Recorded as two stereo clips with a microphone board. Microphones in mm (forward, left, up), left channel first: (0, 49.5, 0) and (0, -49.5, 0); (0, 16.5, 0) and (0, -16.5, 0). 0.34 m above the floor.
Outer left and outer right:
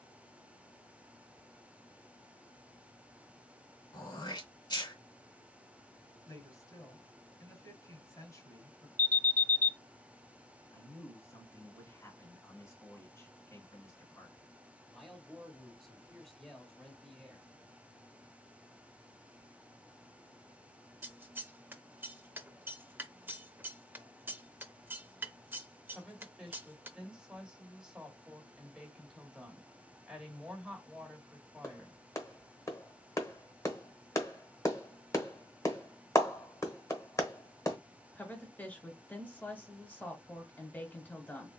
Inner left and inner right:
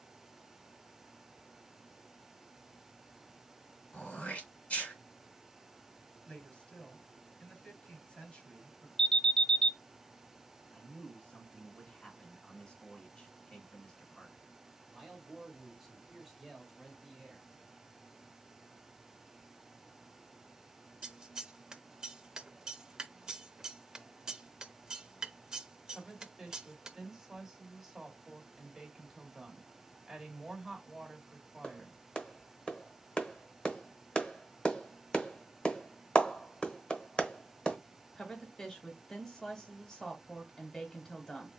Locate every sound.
3.9 s throat clearing: 50° left (ahead or behind), 2 m
6.3 s a woman speaking: 40° left (ahead or behind), 2 m
9.0 s an alarm: 20° left (ahead or behind), 0.6 m
10.7 s a man speaking: 30° left (ahead or behind), 2 m
14.9 s a man speaking: centre (ahead or behind), 1.3 m
21.0 s scissors: 20° right (ahead or behind), 0.5 m
25.9 s a woman speaking: 10° right (ahead or behind), 1.6 m
31.6 s a clap: 35° left (ahead or behind), 1.0 m
38.1 s a woman speaking: 20° left (ahead or behind), 1.1 m